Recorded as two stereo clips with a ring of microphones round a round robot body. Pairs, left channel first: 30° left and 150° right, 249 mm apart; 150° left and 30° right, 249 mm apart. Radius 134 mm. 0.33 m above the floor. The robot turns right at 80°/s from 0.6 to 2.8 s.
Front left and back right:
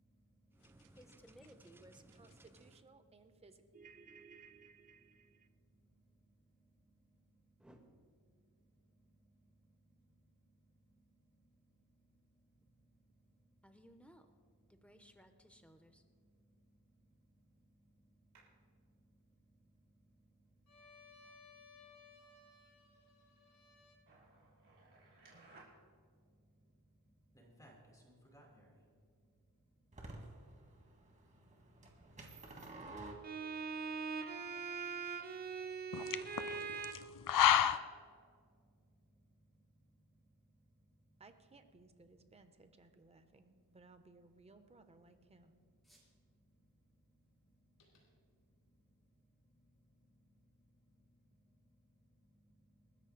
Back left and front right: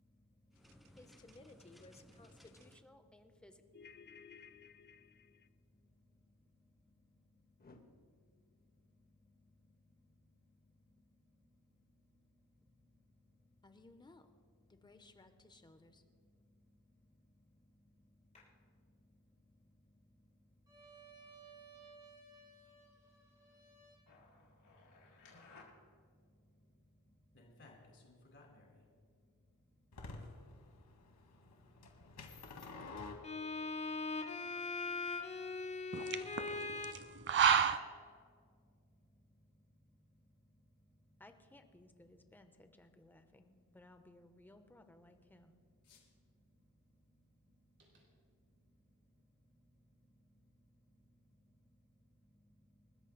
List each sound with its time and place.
1.0 s a woman speaking: 85° left, 0.9 m; by 3.6 s 130° right, 0.9 m
3.7 s a ringtone: 165° left, 0.6 m
7.6 s a whoosh: 125° left, 1.3 m
13.6 s a woman speaking: 105° left, 0.9 m
18.4 s a clap: 150° right, 6.5 m
20.7 s a violin: 45° left, 2.5 m
24.1 s a zipper: 165° left, 5 m
27.3 s a man speaking: 105° left, 4 m
29.9 s a door slam: 150° left, 2 m
33.2 s a violin: 165° right, 1.1 m
35.9 s a pop: 20° left, 0.5 m
41.2 s a woman speaking: 140° right, 0.9 m
45.8 s a squeak: 120° left, 4.5 m
47.8 s tapping: 15° left, 4 m